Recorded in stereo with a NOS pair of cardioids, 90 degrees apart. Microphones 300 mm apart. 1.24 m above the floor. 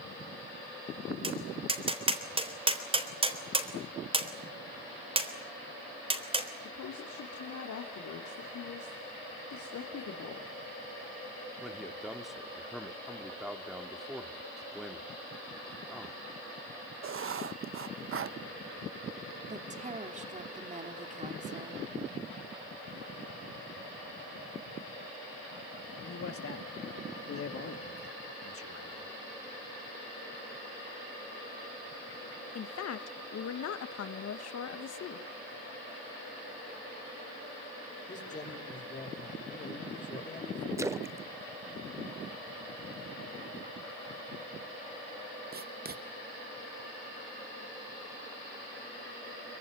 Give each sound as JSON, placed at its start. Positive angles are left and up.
{"t": 1.2, "sound": "tapping", "azimuth_deg": -20, "distance_m": 3.5}
{"t": 6.6, "sound": "a woman speaking", "azimuth_deg": 65, "distance_m": 3.5}
{"t": 11.6, "sound": "a man speaking", "azimuth_deg": 0, "distance_m": 3.0}
{"t": 17.0, "sound": "writing", "azimuth_deg": -45, "distance_m": 1.3}
{"t": 19.5, "sound": "a woman speaking", "azimuth_deg": -25, "distance_m": 3.5}
{"t": 26.0, "sound": "a man speaking", "azimuth_deg": 50, "distance_m": 2.5}
{"t": 32.5, "sound": "a woman speaking", "azimuth_deg": 60, "distance_m": 1.6}
{"t": 38.1, "sound": "a man speaking", "azimuth_deg": 25, "distance_m": 7.0}
{"t": 40.8, "sound": "a splash", "azimuth_deg": -10, "distance_m": 0.8}
{"t": 45.5, "sound": "writing", "azimuth_deg": -30, "distance_m": 1.6}